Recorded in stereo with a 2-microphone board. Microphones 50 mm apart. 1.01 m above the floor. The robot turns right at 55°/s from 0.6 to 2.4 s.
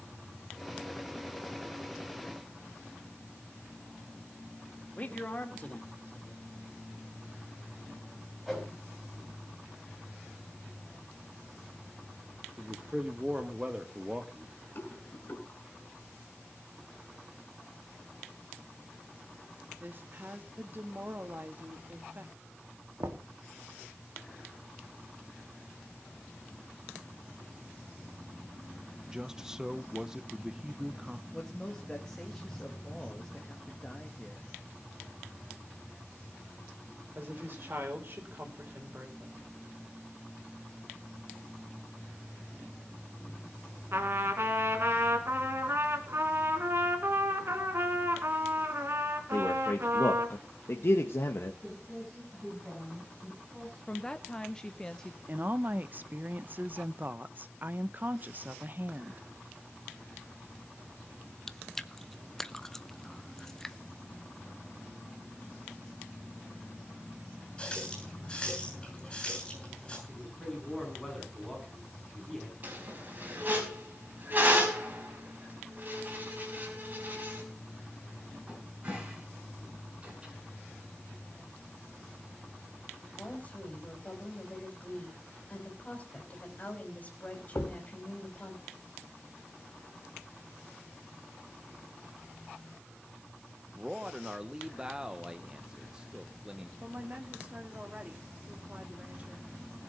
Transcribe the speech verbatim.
Wave your arm to them. It was pretty warm weather for walking. This has a demoralizing effect. Just so was it with the Hebrew con- What's most vexatious of all is to have to die here. As if his child should comfort him further. They were afraid to look, but they did examine it. From that time she fancied, in all my experiences and thoughts, I am conscious of a hand. It was pretty warm weather for walking. Yeah. All three were following a ray of glee, and the prospect of an outing this bright June afternoon upon Broad in our lee bow, I answered, still clinging. Well, my men have started already, replied the rancher.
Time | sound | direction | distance
5.0 | a man speaking | 30° left (ahead or behind) | 2.5 m
8.5 | a whoosh | centre (ahead or behind) | 5.5 m
12.6 | a man speaking | 20° right (ahead or behind) | 1.2 m
14.8 | a rattle | 50° left (ahead or behind) | 4 m
19.8 | a woman speaking | 40° right (ahead or behind) | 1.3 m
23.0 | knocking | 80° right | 1.2 m
29.1 | a man speaking | 10° right (ahead or behind) | 0.8 m
31.3 | a man speaking | 15° left (ahead or behind) | 1.8 m
37.1 | a woman speaking | 45° right (ahead or behind) | 4.5 m
43.9 | a trumpet | 55° right (ahead or behind) | 2.5 m
49.3 | a man speaking | 55° left (ahead or behind) | 1.5 m
51.6 | a woman speaking | 10° right (ahead or behind) | 6.5 m
53.9 | a woman speaking | 15° left (ahead or behind) | 0.8 m
55.3 | a woman speaking | 40° right (ahead or behind) | 0.7 m
61.5 | chewing | 10° left (ahead or behind) | 0.7 m
67.6 | a running tap | 20° left (ahead or behind) | 7.5 m
70.1 | a man speaking | 5° right (ahead or behind) | 8 m
72.6 | a squeak | 40° right (ahead or behind) | 5 m
78.5 | a cupboard door | 20° right (ahead or behind) | 7 m
83.2 | a woman speaking | 35° left (ahead or behind) | 5 m
87.5 | a thud | 70° left (ahead or behind) | 1.4 m
93.8 | a man speaking | 15° right (ahead or behind) | 0.7 m
96.8 | a woman speaking | 30° right (ahead or behind) | 2 m